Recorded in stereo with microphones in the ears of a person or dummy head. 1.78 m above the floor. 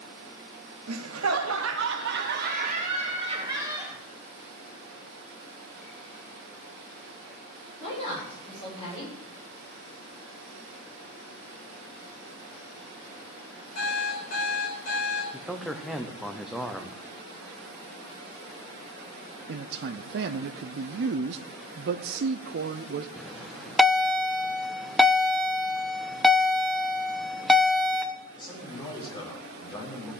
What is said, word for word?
Why not? It's okay. He felt her hand upon his arm. In a time of famine, it could be used, but seed corn was...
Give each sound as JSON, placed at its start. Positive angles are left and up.
{"t": 0.9, "sound": "laughter", "side_deg": -85, "distance_m": 1.3}
{"t": 7.8, "sound": "a woman speaking", "side_deg": 35, "distance_m": 7.0}
{"t": 13.8, "sound": "an alarm clock", "side_deg": 50, "distance_m": 5.0}
{"t": 15.3, "sound": "a man speaking", "side_deg": 0, "distance_m": 0.7}
{"t": 19.5, "sound": "a man speaking", "side_deg": -55, "distance_m": 0.6}
{"t": 23.2, "sound": "a bell", "side_deg": 5, "distance_m": 1.2}
{"t": 28.4, "sound": "a man speaking", "side_deg": 25, "distance_m": 5.5}